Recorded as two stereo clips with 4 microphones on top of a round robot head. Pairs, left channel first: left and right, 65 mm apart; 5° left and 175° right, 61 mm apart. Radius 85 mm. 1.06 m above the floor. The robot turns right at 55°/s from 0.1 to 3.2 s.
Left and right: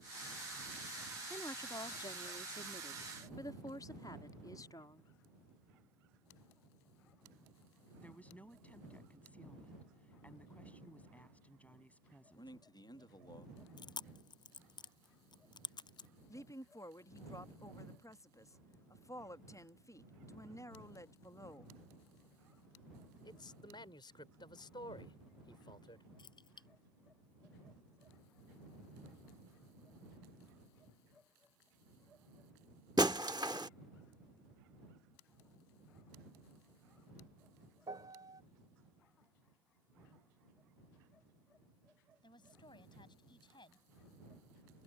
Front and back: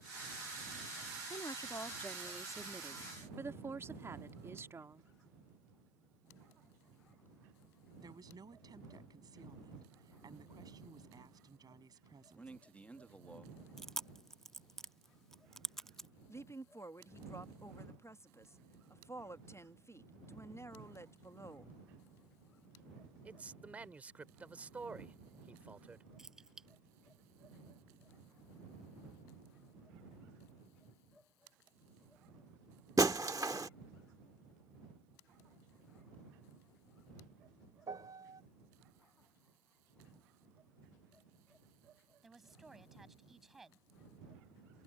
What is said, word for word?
and Archibald generally submitted, for the force of habit is strong. There was no attempt at concealment, and the question was asked in Johnny's presence. Running to the end of the law. Leaping forward, he dropped over the precipice, a fall of ten feet, to a narrow ledge below. It's the manuscript of a story, he faltered. There was a story attached to each head.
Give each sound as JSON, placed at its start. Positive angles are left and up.
{"t": 1.3, "sound": "a woman speaking", "azimuth_deg": 25}
{"t": 8.0, "sound": "a woman speaking", "azimuth_deg": 165}
{"t": 12.3, "sound": "a man speaking", "azimuth_deg": 75}
{"t": 13.8, "sound": "chewing", "azimuth_deg": 85}
{"t": 16.3, "sound": "a woman speaking", "azimuth_deg": 50}
{"t": 23.2, "sound": "a man speaking", "azimuth_deg": 115}
{"t": 26.2, "sound": "keys jangling", "azimuth_deg": 100}
{"t": 33.0, "sound": "breaking glass", "azimuth_deg": -125}
{"t": 37.9, "sound": "a piano", "azimuth_deg": -135}
{"t": 42.2, "sound": "a woman speaking", "azimuth_deg": 95}